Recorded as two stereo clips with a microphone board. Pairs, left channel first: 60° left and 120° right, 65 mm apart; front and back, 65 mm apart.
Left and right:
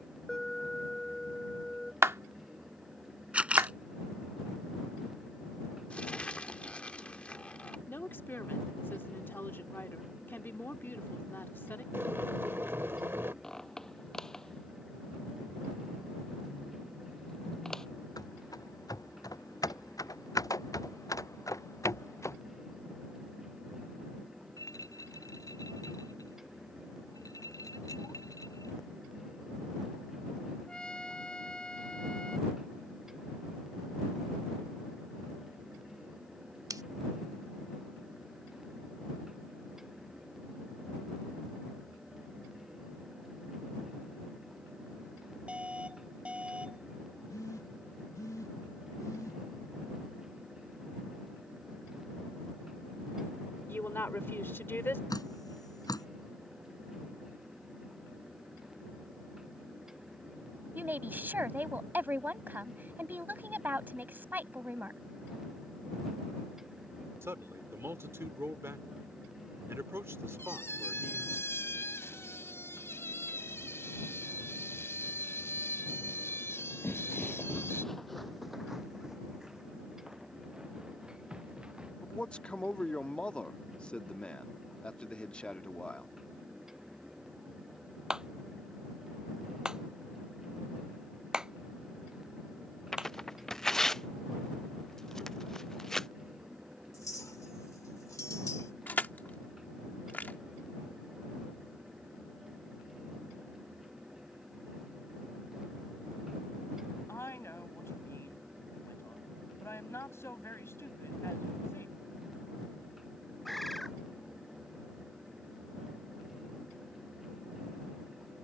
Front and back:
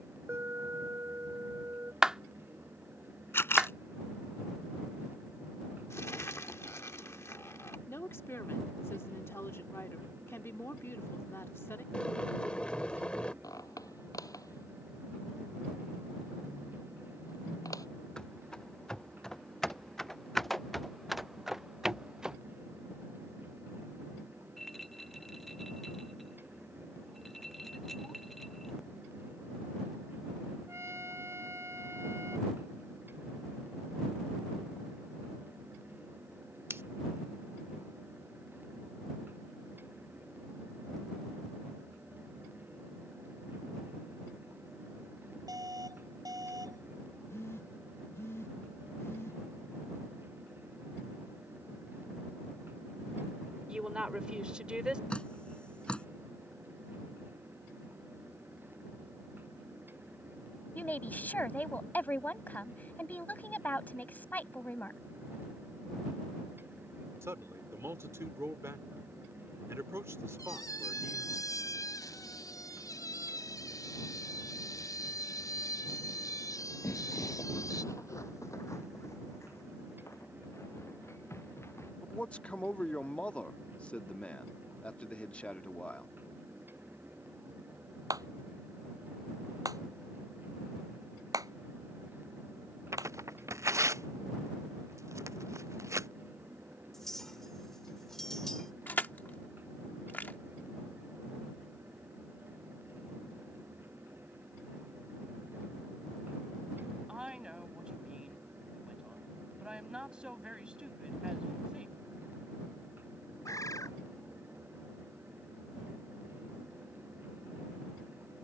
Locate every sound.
0.3 s an alarm: 145° left
2.0 s a clap: 105° right
3.3 s a camera shutter: 50° right
5.9 s crumpling: 5° right
7.9 s a woman speaking: 20° left
11.9 s boiling: 70° right
13.4 s a squeak: 20° right
18.2 s running footsteps: 75° left; by 22.4 s 105° left
24.6 s a rattle: 85° left
30.7 s a trumpet: 135° left
36.7 s scissors: 135° right
45.5 s an alarm: 170° left
47.3 s a phone buzzing: 40° left
53.7 s a woman speaking: 110° left
55.1 s dripping: 75° left
60.8 s a woman speaking: 60° right
67.2 s a man speaking: 155° right
70.4 s a squeak: 10° left
76.8 s footsteps: 25° left; by 81.9 s 45° right
82.0 s a man speaking: 20° left
88.1 s a clap: 160° left
92.9 s tearing paper: 140° left
96.9 s a clink: 80° left
98.9 s crushing: 25° left
107.1 s a woman speaking: 105° left
113.5 s a bird: 30° right